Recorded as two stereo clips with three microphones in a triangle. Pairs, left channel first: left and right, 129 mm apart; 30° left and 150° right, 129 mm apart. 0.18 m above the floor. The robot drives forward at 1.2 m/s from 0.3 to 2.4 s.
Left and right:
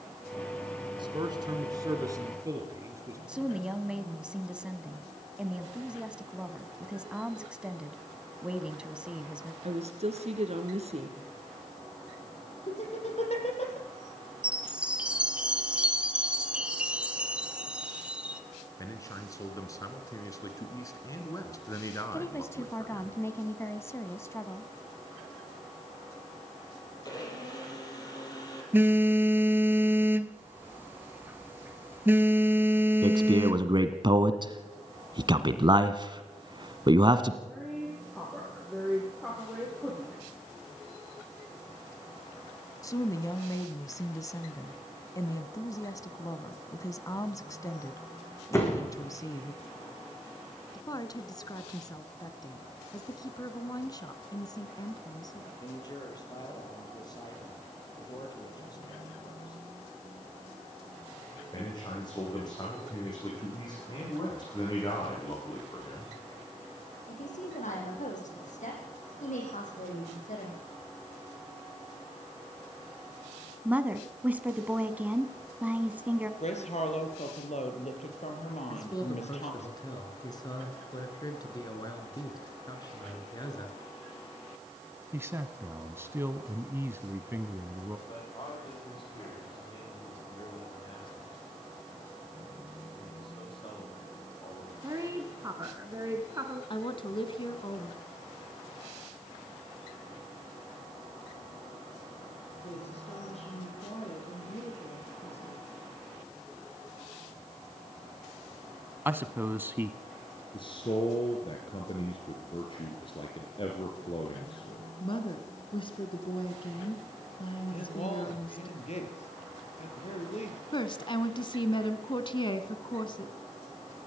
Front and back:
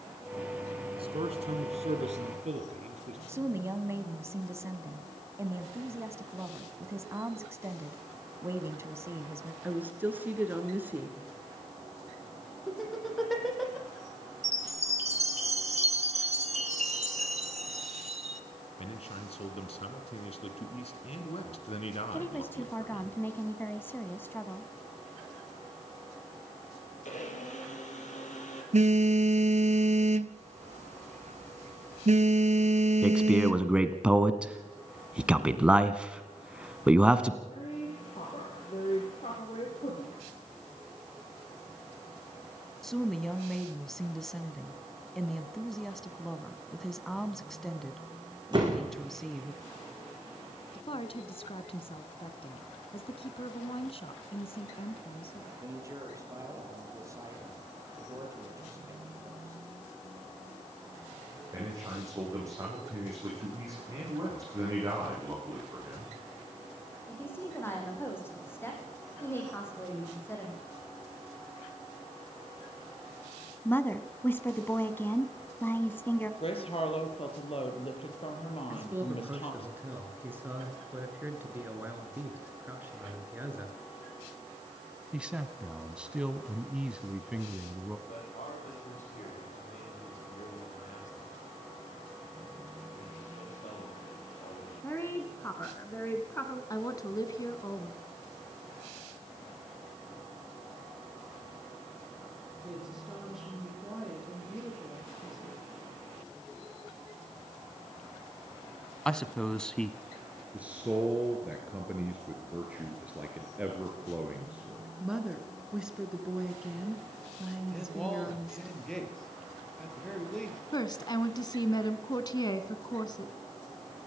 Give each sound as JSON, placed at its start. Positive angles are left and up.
{"t": 0.9, "sound": "a man speaking", "azimuth_deg": -125, "distance_m": 2.5}
{"t": 3.3, "sound": "a woman speaking", "azimuth_deg": -155, "distance_m": 1.3}
{"t": 9.6, "sound": "a woman speaking", "azimuth_deg": -75, "distance_m": 3.0}
{"t": 12.7, "sound": "laughter", "azimuth_deg": 120, "distance_m": 6.0}
{"t": 14.4, "sound": "a chime", "azimuth_deg": -170, "distance_m": 1.2}
{"t": 18.8, "sound": "a man speaking", "azimuth_deg": 35, "distance_m": 2.5}
{"t": 22.1, "sound": "a woman speaking", "azimuth_deg": 70, "distance_m": 1.4}
{"t": 27.1, "sound": "a blender", "azimuth_deg": 35, "distance_m": 5.0}
{"t": 28.7, "sound": "a phone buzzing", "azimuth_deg": -165, "distance_m": 0.8}
{"t": 33.0, "sound": "a man speaking", "azimuth_deg": -70, "distance_m": 1.5}
{"t": 37.4, "sound": "a woman speaking", "azimuth_deg": 5, "distance_m": 8.0}
{"t": 42.8, "sound": "a woman speaking", "azimuth_deg": 115, "distance_m": 1.2}
{"t": 48.5, "sound": "a door slam", "azimuth_deg": 155, "distance_m": 8.5}
{"t": 50.7, "sound": "a woman speaking", "azimuth_deg": 45, "distance_m": 1.8}
{"t": 55.6, "sound": "a man speaking", "azimuth_deg": 145, "distance_m": 5.5}
{"t": 61.5, "sound": "a man speaking", "azimuth_deg": 145, "distance_m": 9.5}
{"t": 67.1, "sound": "a woman speaking", "azimuth_deg": 105, "distance_m": 7.5}
{"t": 73.7, "sound": "a woman speaking", "azimuth_deg": -25, "distance_m": 1.2}
{"t": 76.4, "sound": "a woman speaking", "azimuth_deg": 70, "distance_m": 4.5}
{"t": 78.7, "sound": "a man speaking", "azimuth_deg": 140, "distance_m": 3.0}
{"t": 85.1, "sound": "a man speaking", "azimuth_deg": -85, "distance_m": 1.0}
{"t": 88.1, "sound": "a man speaking", "azimuth_deg": 40, "distance_m": 8.5}
{"t": 94.8, "sound": "a woman speaking", "azimuth_deg": -35, "distance_m": 2.0}
{"t": 96.7, "sound": "a woman speaking", "azimuth_deg": 75, "distance_m": 1.9}
{"t": 102.6, "sound": "a woman speaking", "azimuth_deg": 125, "distance_m": 7.5}
{"t": 109.0, "sound": "a man speaking", "azimuth_deg": -45, "distance_m": 1.0}
{"t": 110.5, "sound": "a man speaking", "azimuth_deg": 135, "distance_m": 2.5}
{"t": 115.0, "sound": "a woman speaking", "azimuth_deg": 130, "distance_m": 2.5}
{"t": 117.7, "sound": "a man speaking", "azimuth_deg": 115, "distance_m": 4.5}
{"t": 120.7, "sound": "a woman speaking", "azimuth_deg": 70, "distance_m": 1.6}